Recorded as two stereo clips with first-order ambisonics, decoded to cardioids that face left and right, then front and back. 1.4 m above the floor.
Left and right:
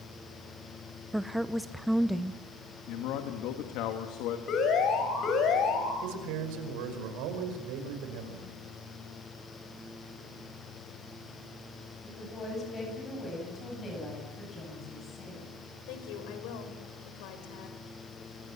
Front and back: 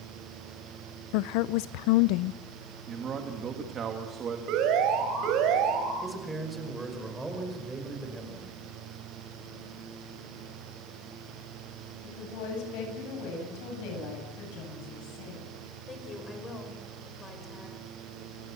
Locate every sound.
1.1 s a woman speaking: 5° right, 0.6 m
2.9 s a man speaking: 120° left, 2.5 m
4.5 s an alarm: 145° left, 6.5 m
6.0 s a man speaking: 100° right, 5.5 m
12.0 s a woman speaking: 20° left, 10 m
15.9 s a woman speaking: 75° left, 5.5 m